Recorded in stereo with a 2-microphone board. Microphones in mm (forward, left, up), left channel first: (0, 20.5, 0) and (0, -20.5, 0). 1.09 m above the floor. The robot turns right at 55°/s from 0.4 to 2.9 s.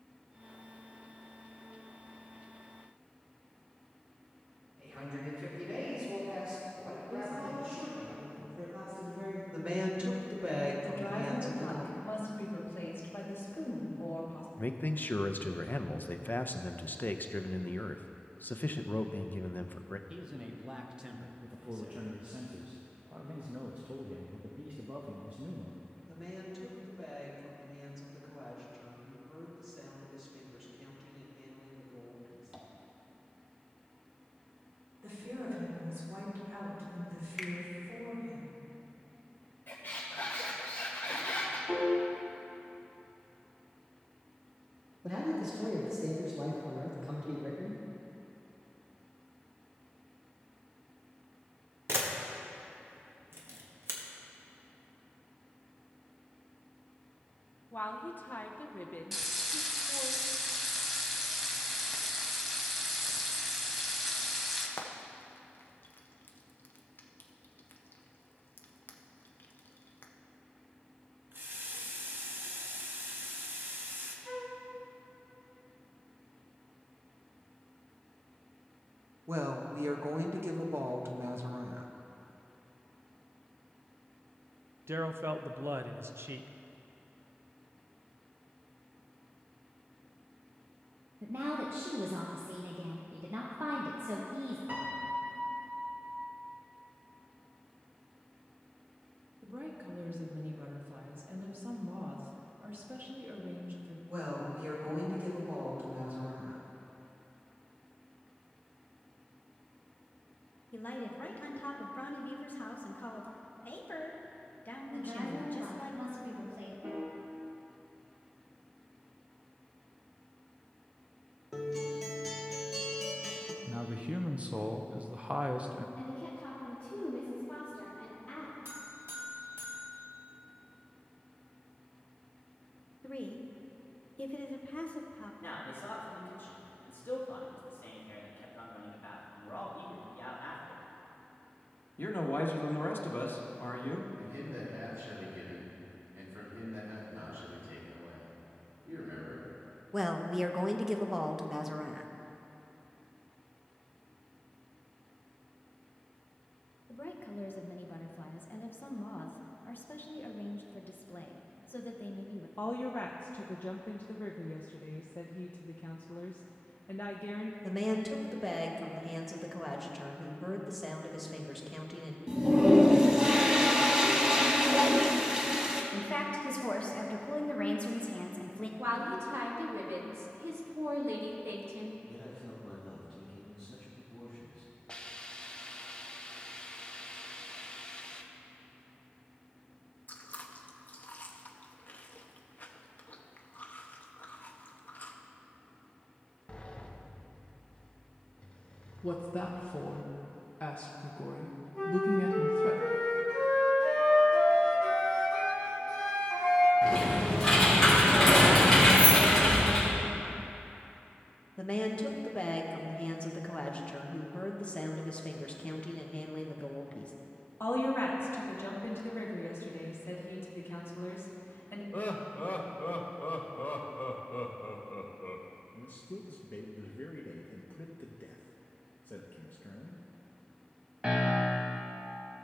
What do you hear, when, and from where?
4.8 s a man speaking: 25° right (ahead or behind), 3.5 m
7.1 s a woman speaking: 70° right (ahead or behind), 1.5 m
9.5 s a woman speaking: 35° right (ahead or behind), 1.9 m
10.8 s a woman speaking: 75° left (ahead or behind), 2.5 m
14.6 s a man speaking: 45° left (ahead or behind), 0.5 m
20.1 s a man speaking: 20° right (ahead or behind), 0.9 m
21.4 s a man speaking: 40° right (ahead or behind), 0.9 m
26.1 s a woman speaking: 5° right (ahead or behind), 3 m
32.5 s tapping: 25° right (ahead or behind), 1.5 m
35.0 s a woman speaking: 75° right (ahead or behind), 3.5 m
37.4 s a finger snap: 5° right (ahead or behind), 0.9 m
39.7 s a squeak: 50° left (ahead or behind), 3 m
41.7 s a piano: 30° right (ahead or behind), 2 m
45.0 s a man speaking: 50° right (ahead or behind), 1.7 m
51.9 s a camera shutter: 75° right (ahead or behind), 1.3 m
57.7 s a woman speaking: 45° left (ahead or behind), 0.8 m
59.1 s frying: 5° right (ahead or behind), 1.2 m
64.8 s frying: 55° left (ahead or behind), 0.7 m
71.3 s a running tap: 60° right (ahead or behind), 0.9 m
74.2 s a flute: 5° right (ahead or behind), 1.1 m
79.3 s a woman speaking: 80° right, 0.9 m
84.9 s a man speaking: 75° right (ahead or behind), 0.5 m
91.2 s a woman speaking: 70° right (ahead or behind), 0.8 m
94.7 s a piano: 50° right (ahead or behind), 1.8 m
99.4 s a woman speaking: 55° right (ahead or behind), 1.6 m
104.1 s a woman speaking: 60° right (ahead or behind), 4 m
110.7 s a woman speaking: 45° left (ahead or behind), 1.0 m
114.9 s a woman speaking: 70° right (ahead or behind), 2.5 m
116.8 s a piano: 75° right (ahead or behind), 2.5 m
121.5 s a guitar: 5° right (ahead or behind), 1.1 m
123.6 s a man speaking: 30° right (ahead or behind), 0.6 m
126.0 s a woman speaking: 30° left (ahead or behind), 1.8 m
128.7 s a buzzer: 65° right (ahead or behind), 1.7 m
133.0 s a woman speaking: 30° left (ahead or behind), 0.8 m
135.4 s a man speaking: 60° left (ahead or behind), 2 m
142.0 s a man speaking: 55° left (ahead or behind), 1.0 m
144.2 s a man speaking: 75° right (ahead or behind), 3 m
149.9 s a woman speaking: 10° right (ahead or behind), 0.8 m
156.9 s a woman speaking: 55° left (ahead or behind), 1.0 m
162.6 s a woman speaking: 50° left (ahead or behind), 0.5 m
167.6 s a woman speaking: centre (ahead or behind), 1.2 m
172.3 s a toilet flushing: 20° right (ahead or behind), 1.0 m
175.9 s a woman speaking: 30° left (ahead or behind), 1.3 m
178.8 s a woman speaking: 80° right, 1.4 m
182.1 s a man speaking: 5° left (ahead or behind), 2 m
184.9 s a hiss: 25° left (ahead or behind), 0.7 m
190.1 s chewing: 45° left (ahead or behind), 0.7 m
196.5 s a sliding door: 25° left (ahead or behind), 0.7 m
199.0 s a woman speaking: 35° left (ahead or behind), 0.8 m
201.8 s a flute: 10° left (ahead or behind), 3 m
206.8 s typing on a keyboard: 10° left (ahead or behind), 4 m
209.0 s keys jangling: 40° right (ahead or behind), 3 m
211.6 s a woman speaking: 25° left (ahead or behind), 1.1 m
217.6 s a woman speaking: 75° left (ahead or behind), 1.6 m
221.9 s laughter: 45° left (ahead or behind), 1.1 m
225.7 s a man speaking: 50° left (ahead or behind), 0.7 m
231.0 s a piano: 30° right (ahead or behind), 1.5 m